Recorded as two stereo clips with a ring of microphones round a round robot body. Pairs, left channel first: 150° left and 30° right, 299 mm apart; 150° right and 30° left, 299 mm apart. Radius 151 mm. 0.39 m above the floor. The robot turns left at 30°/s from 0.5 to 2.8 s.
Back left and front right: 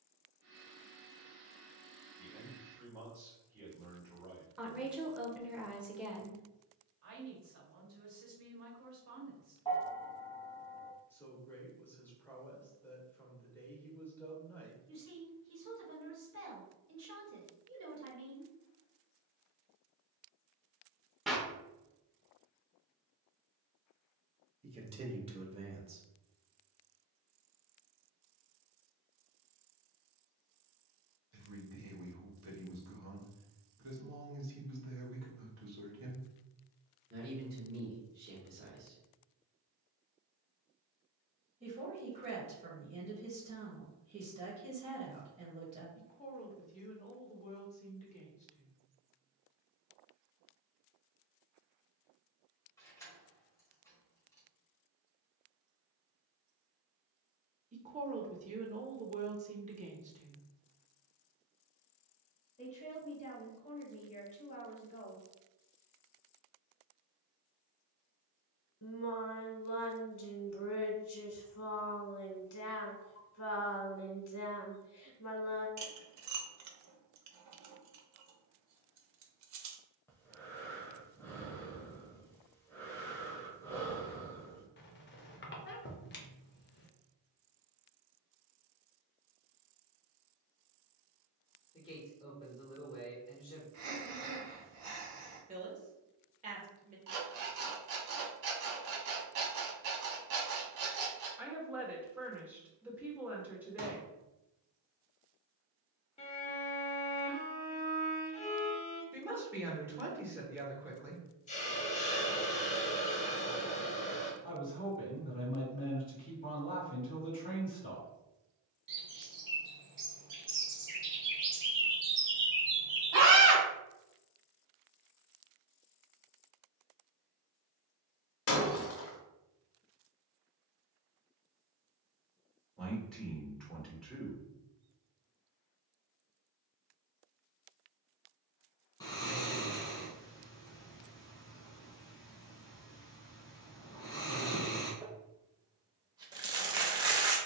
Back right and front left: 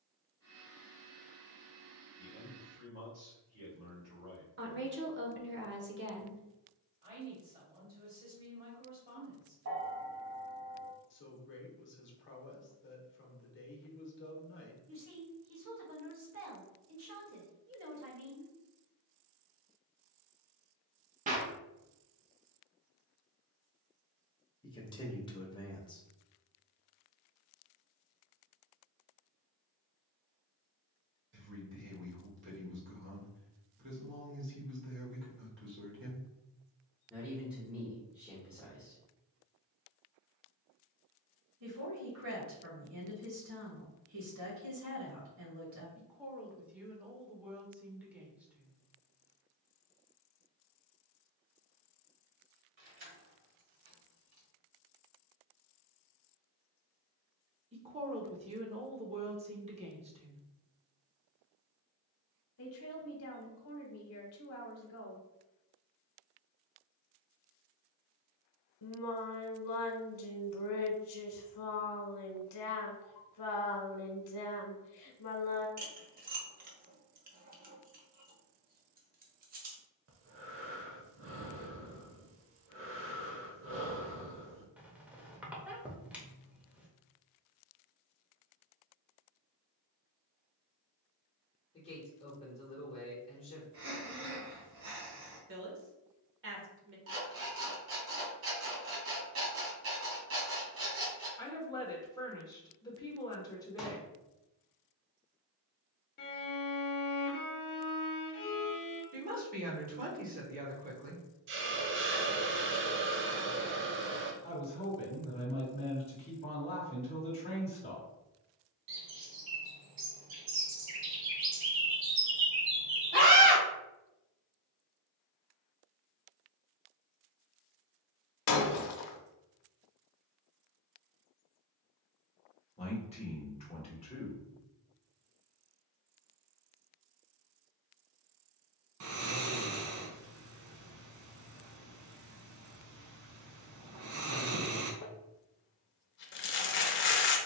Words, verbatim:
The end of three months, he had learned to write. Aunt Rachel opened her eyes again. I need someone to assist me in my correspondence. So great was his prowess that from the day he was dubbed knight, You see, he's sort of under a spell. Enchanted. You know what I mean. he continued to advance. Every day we hoped that he was gone, but as long as he was there, we could not desert him. Not even to me, she emphasized. Before he crept from the end of his tunnel, he stuck his head out and looked up. He quarreled with you, and all the world seemed against you. He quarreled with you, and all the world seemed against him. They trailed me down and cornered me here two hours ago. My London Bridge is falling down, falling down. My London... The gate opens a little way, and Je... Phyllis? asked Mickey. I have let it furnished. The people enter today. We must be under twenty, said the other quickly. I was hoping that I might manage to keep on laughing till the train stopped. nineteen twenty-two.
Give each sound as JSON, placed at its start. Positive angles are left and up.
{"t": 2.2, "sound": "a man speaking", "azimuth_deg": 65, "distance_m": 1.9}
{"t": 4.6, "sound": "a woman speaking", "azimuth_deg": 55, "distance_m": 1.0}
{"t": 7.0, "sound": "a woman speaking", "azimuth_deg": -20, "distance_m": 1.9}
{"t": 9.7, "sound": "a bell", "azimuth_deg": 75, "distance_m": 1.4}
{"t": 11.1, "sound": "a man speaking", "azimuth_deg": -130, "distance_m": 1.1}
{"t": 14.9, "sound": "a woman speaking", "azimuth_deg": 5, "distance_m": 1.8}
{"t": 21.3, "sound": "a clap", "azimuth_deg": 60, "distance_m": 0.8}
{"t": 24.6, "sound": "a man speaking", "azimuth_deg": -85, "distance_m": 0.9}
{"t": 31.3, "sound": "a man speaking", "azimuth_deg": -5, "distance_m": 1.2}
{"t": 37.1, "sound": "a man speaking", "azimuth_deg": -50, "distance_m": 1.1}
{"t": 41.6, "sound": "a woman speaking", "azimuth_deg": 35, "distance_m": 1.8}
{"t": 46.0, "sound": "a woman speaking", "azimuth_deg": 110, "distance_m": 0.9}
{"t": 52.8, "sound": "keys jangling", "azimuth_deg": 70, "distance_m": 1.4}
{"t": 57.7, "sound": "a woman speaking", "azimuth_deg": -5, "distance_m": 0.8}
{"t": 62.6, "sound": "a woman speaking", "azimuth_deg": -150, "distance_m": 1.2}
{"t": 68.8, "sound": "singing", "azimuth_deg": -170, "distance_m": 0.8}
{"t": 75.8, "sound": "cutlery clinking", "azimuth_deg": -25, "distance_m": 0.7}
{"t": 80.1, "sound": "breathing", "azimuth_deg": 70, "distance_m": 0.8}
{"t": 84.8, "sound": "a squeak", "azimuth_deg": 115, "distance_m": 0.6}
{"t": 91.7, "sound": "a man speaking", "azimuth_deg": -170, "distance_m": 1.2}
{"t": 93.7, "sound": "breathing", "azimuth_deg": 5, "distance_m": 2.0}
{"t": 95.5, "sound": "a woman speaking", "azimuth_deg": 20, "distance_m": 1.2}
{"t": 97.1, "sound": "an alarm clock", "azimuth_deg": -5, "distance_m": 1.6}
{"t": 101.4, "sound": "a woman speaking", "azimuth_deg": -100, "distance_m": 0.9}
{"t": 103.8, "sound": "a pop", "azimuth_deg": -60, "distance_m": 0.9}
{"t": 106.2, "sound": "a violin", "azimuth_deg": -160, "distance_m": 0.8}
{"t": 109.1, "sound": "a woman speaking", "azimuth_deg": 45, "distance_m": 1.0}
{"t": 111.5, "sound": "a hiss", "azimuth_deg": 85, "distance_m": 0.6}
{"t": 114.4, "sound": "a man speaking", "azimuth_deg": 165, "distance_m": 1.6}
{"t": 118.9, "sound": "a bird", "azimuth_deg": 25, "distance_m": 1.3}
{"t": 123.1, "sound": "a scream", "azimuth_deg": -20, "distance_m": 1.8}
{"t": 128.5, "sound": "breaking glass", "azimuth_deg": -170, "distance_m": 0.6}
{"t": 132.8, "sound": "a man speaking", "azimuth_deg": -125, "distance_m": 1.0}
{"t": 139.0, "sound": "snoring", "azimuth_deg": 75, "distance_m": 0.8}
{"t": 145.0, "sound": "crumpling", "azimuth_deg": -105, "distance_m": 0.6}